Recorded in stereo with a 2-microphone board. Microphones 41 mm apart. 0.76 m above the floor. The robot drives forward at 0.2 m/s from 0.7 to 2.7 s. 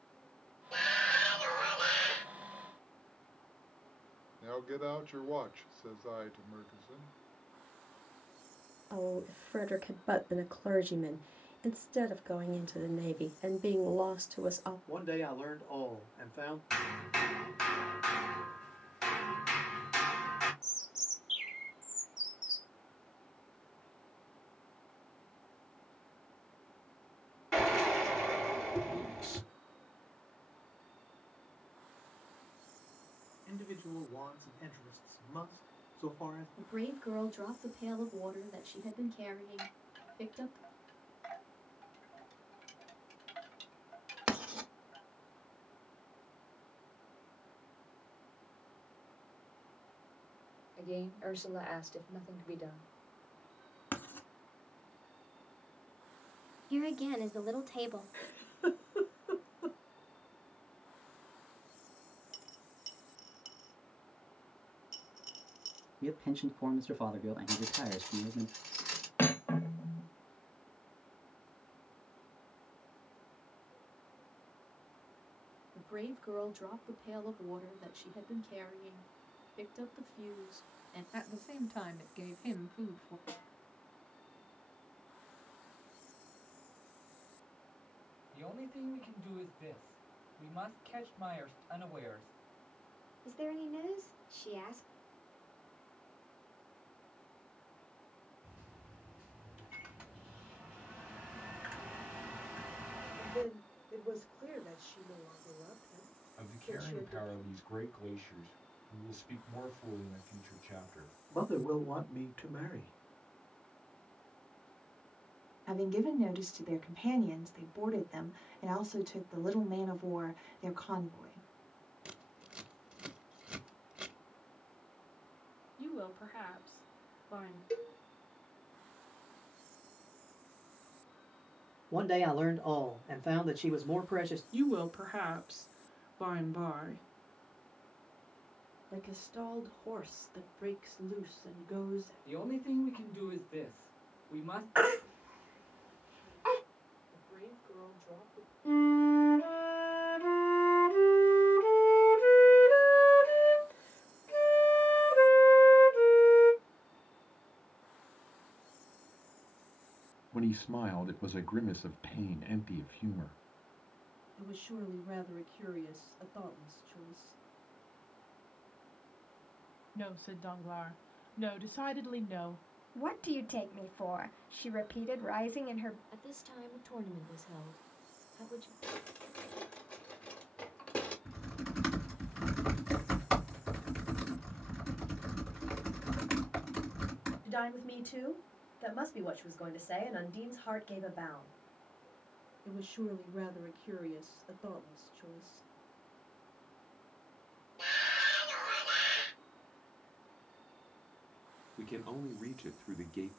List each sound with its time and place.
0.7 s a shout: 20° left (ahead or behind), 1.3 m; by 2.2 s 15° left (ahead or behind), 1.5 m
4.4 s a man speaking: 25° right (ahead or behind), 0.6 m
8.9 s a woman speaking: 40° right (ahead or behind), 1.0 m
14.9 s a man speaking: 50° left (ahead or behind), 1.4 m
16.7 s hammering: 15° left (ahead or behind), 1.8 m
20.6 s a bird: 15° right (ahead or behind), 0.9 m
27.5 s a drill: 15° left (ahead or behind), 3.5 m
33.5 s a man speaking: 50° left (ahead or behind), 1.9 m
36.6 s a woman speaking: 15° right (ahead or behind), 1.4 m
39.6 s a chime: centre (ahead or behind), 3 m
44.3 s writing: 25° right (ahead or behind), 0.8 m
50.8 s a woman speaking: 10° left (ahead or behind), 3 m
53.9 s writing: 55° left (ahead or behind), 0.9 m
56.7 s a woman speaking: 10° right (ahead or behind), 0.6 m
58.1 s a giggle: 55° left (ahead or behind), 0.8 m
62.3 s a dropped coin: 15° right (ahead or behind), 0.9 m
66.0 s a man speaking: 10° right (ahead or behind), 0.9 m
67.5 s cutlery clinking: centre (ahead or behind), 3 m
69.2 s cutlery clinking: 70° left (ahead or behind), 0.5 m
75.8 s a woman speaking: 15° right (ahead or behind), 1.1 m
81.1 s a woman speaking: 20° left (ahead or behind), 0.7 m
83.3 s a snare drum: 45° left (ahead or behind), 2 m
88.3 s a man speaking: 15° right (ahead or behind), 3 m
93.2 s a woman speaking: 25° left (ahead or behind), 2 m
98.4 s a microwave: 25° right (ahead or behind), 3 m
103.2 s a woman speaking: 10° left (ahead or behind), 3 m
106.4 s a man speaking: 15° left (ahead or behind), 3.5 m
111.3 s a man speaking: 45° left (ahead or behind), 1.5 m
115.7 s a woman speaking: 10° right (ahead or behind), 1.3 m
122.0 s scissors: 25° right (ahead or behind), 0.6 m
125.8 s a woman speaking: 35° left (ahead or behind), 1.0 m
127.7 s a cowbell: 20° left (ahead or behind), 0.9 m
131.9 s a man speaking: 5° right (ahead or behind), 0.7 m
134.5 s a woman speaking: 10° right (ahead or behind), 1.0 m
138.9 s a woman speaking: 35° right (ahead or behind), 2.5 m
142.2 s a man speaking: 35° left (ahead or behind), 1.7 m
144.8 s a baby crying: 35° right (ahead or behind), 1.6 m
147.1 s a woman speaking: 5° left (ahead or behind), 3 m
148.7 s a flute: 45° left (ahead or behind), 0.9 m
160.3 s a man speaking: 50° left (ahead or behind), 0.6 m
164.4 s a woman speaking: 25° right (ahead or behind), 1.6 m
169.9 s a woman speaking: 45° left (ahead or behind), 0.6 m
172.9 s a woman speaking: 45° left (ahead or behind), 0.7 m
176.1 s a woman speaking: 15° left (ahead or behind), 0.8 m
178.8 s a drawer: 30° left (ahead or behind), 1.0 m
181.2 s typing on a keyboard: 10° left (ahead or behind), 2.5 m
187.4 s a woman speaking: 45° left (ahead or behind), 2.0 m
192.7 s a woman speaking: 15° right (ahead or behind), 0.8 m
197.8 s a shout: centre (ahead or behind), 2 m
201.8 s a man speaking: 10° left (ahead or behind), 0.6 m